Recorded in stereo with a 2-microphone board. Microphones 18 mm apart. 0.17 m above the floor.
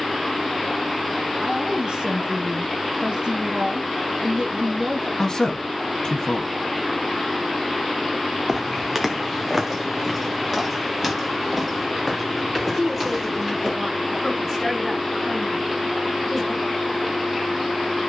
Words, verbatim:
I always send for you. I've seen it all, and yet you never. How so? Twofold. Tina says that when you go on, I hope it started out funny.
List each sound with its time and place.
1.4 s a woman speaking: 60° right (ahead or behind), 2.5 m
5.2 s a man speaking: 40° left (ahead or behind), 1.7 m
8.5 s footsteps: 15° right (ahead or behind), 1.9 m; by 13.8 s 5° right (ahead or behind), 9.5 m
12.8 s a woman speaking: 25° right (ahead or behind), 6.5 m